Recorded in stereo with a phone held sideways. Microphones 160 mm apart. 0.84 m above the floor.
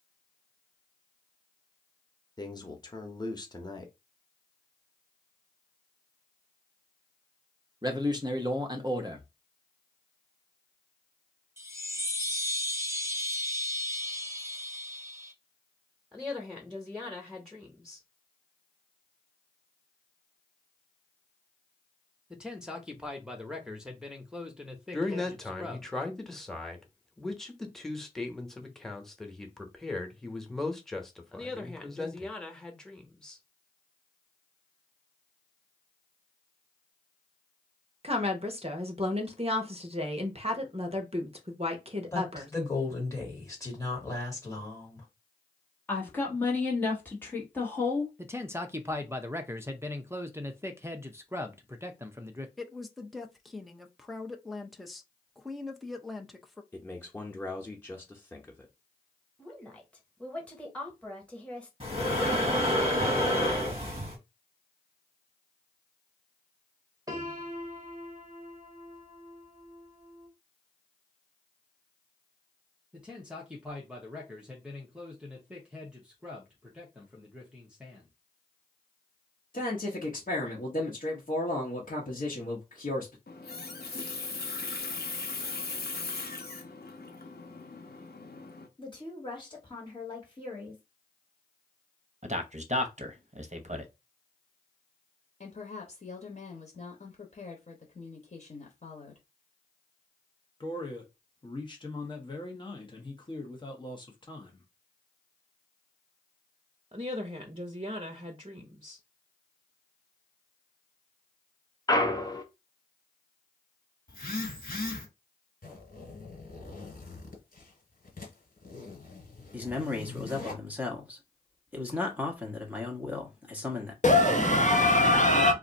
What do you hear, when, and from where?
2.4 s a man speaking: 25° left (ahead or behind), 0.8 m
7.8 s a man speaking: 25° right (ahead or behind), 0.8 m
11.6 s a chime: 15° right (ahead or behind), 0.6 m
16.1 s a woman speaking: centre (ahead or behind), 0.8 m
22.3 s a man speaking: 5° right (ahead or behind), 0.7 m
24.9 s a man speaking: centre (ahead or behind), 0.8 m
31.3 s a woman speaking: 5° left (ahead or behind), 0.8 m
38.0 s a woman speaking: 40° right (ahead or behind), 0.8 m
42.1 s a woman speaking: 20° left (ahead or behind), 1.8 m
45.9 s a woman speaking: 10° left (ahead or behind), 1.3 m
48.2 s a man speaking: 15° right (ahead or behind), 0.5 m
52.6 s a woman speaking: centre (ahead or behind), 0.5 m
56.7 s a man speaking: 10° left (ahead or behind), 0.7 m
59.4 s a woman speaking: 5° left (ahead or behind), 1.1 m
61.8 s breathing: 40° right (ahead or behind), 1.7 m
67.1 s a piano: 20° right (ahead or behind), 1.0 m
72.9 s a man speaking: 5° right (ahead or behind), 0.9 m
79.5 s a man speaking: 60° left (ahead or behind), 1.0 m
83.3 s a running tap: 75° left (ahead or behind), 0.7 m
88.8 s a woman speaking: 30° left (ahead or behind), 1.6 m
92.2 s a man speaking: 45° right (ahead or behind), 0.6 m
95.4 s a woman speaking: 50° left (ahead or behind), 0.8 m
100.6 s a man speaking: 30° left (ahead or behind), 1.0 m
106.9 s a woman speaking: 35° right (ahead or behind), 0.5 m
111.9 s a clunk: 25° left (ahead or behind), 0.6 m
114.1 s a phone buzzing: 65° left (ahead or behind), 1.7 m
115.6 s a zipper: 65° left (ahead or behind), 1.6 m
119.5 s a man speaking: 10° right (ahead or behind), 1.1 m
124.0 s a scream: 50° left (ahead or behind), 0.8 m